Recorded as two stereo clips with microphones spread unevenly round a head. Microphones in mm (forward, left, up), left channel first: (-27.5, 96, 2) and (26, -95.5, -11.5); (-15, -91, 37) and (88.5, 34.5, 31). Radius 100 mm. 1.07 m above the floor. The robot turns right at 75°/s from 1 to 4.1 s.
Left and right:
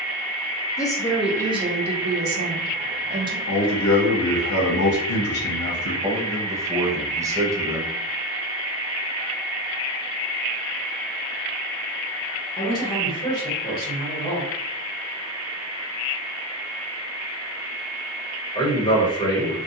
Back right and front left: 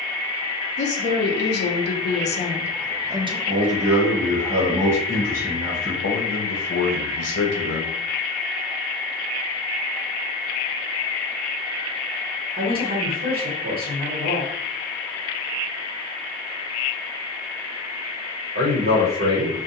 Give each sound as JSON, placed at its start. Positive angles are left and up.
{"t": 0.8, "sound": "a woman speaking", "azimuth_deg": 180, "distance_m": 0.6}
{"t": 3.5, "sound": "a man speaking", "azimuth_deg": 80, "distance_m": 1.0}
{"t": 6.0, "sound": "a man speaking", "azimuth_deg": -150, "distance_m": 0.6}
{"t": 12.6, "sound": "a woman speaking", "azimuth_deg": 35, "distance_m": 1.3}
{"t": 18.6, "sound": "a man speaking", "azimuth_deg": 35, "distance_m": 1.2}